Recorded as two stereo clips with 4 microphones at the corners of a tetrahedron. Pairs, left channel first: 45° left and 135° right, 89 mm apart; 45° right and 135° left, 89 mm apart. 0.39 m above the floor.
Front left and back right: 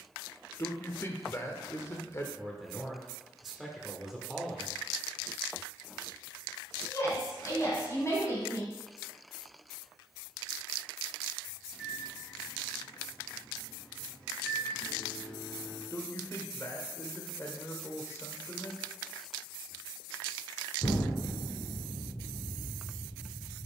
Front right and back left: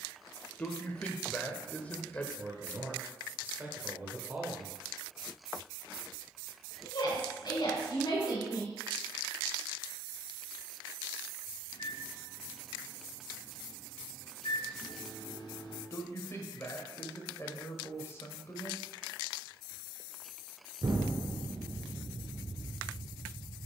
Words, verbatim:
Two or three feet back is the Edgeworth North. The spectacle was appalling. Yes, yes, you may leave me. Two or three feet back is the Edgeworth Old Century.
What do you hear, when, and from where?
0.6 s a man speaking: 15° left, 0.9 m
2.4 s a man speaking: 145° left, 1.3 m
6.8 s a woman speaking: 10° right, 3 m
11.7 s a microwave: 35° right, 2 m
15.9 s a man speaking: straight ahead, 1.3 m
20.8 s an explosion: 85° left, 1.5 m